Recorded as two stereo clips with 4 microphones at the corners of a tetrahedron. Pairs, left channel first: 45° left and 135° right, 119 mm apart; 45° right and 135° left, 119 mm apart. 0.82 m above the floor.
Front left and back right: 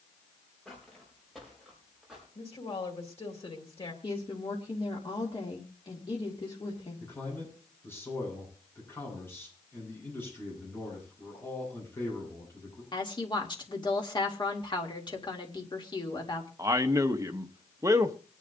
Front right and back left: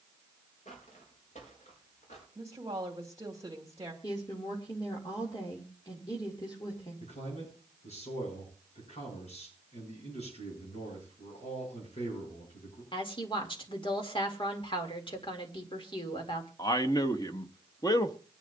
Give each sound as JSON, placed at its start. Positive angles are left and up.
{"t": 0.7, "sound": "footsteps", "azimuth_deg": -40, "distance_m": 4.5}
{"t": 2.4, "sound": "a woman speaking", "azimuth_deg": 75, "distance_m": 2.5}
{"t": 4.0, "sound": "a woman speaking", "azimuth_deg": 5, "distance_m": 2.0}
{"t": 7.0, "sound": "a man speaking", "azimuth_deg": -25, "distance_m": 9.5}
{"t": 12.9, "sound": "a woman speaking", "azimuth_deg": -5, "distance_m": 2.5}
{"t": 16.6, "sound": "a man speaking", "azimuth_deg": -85, "distance_m": 0.9}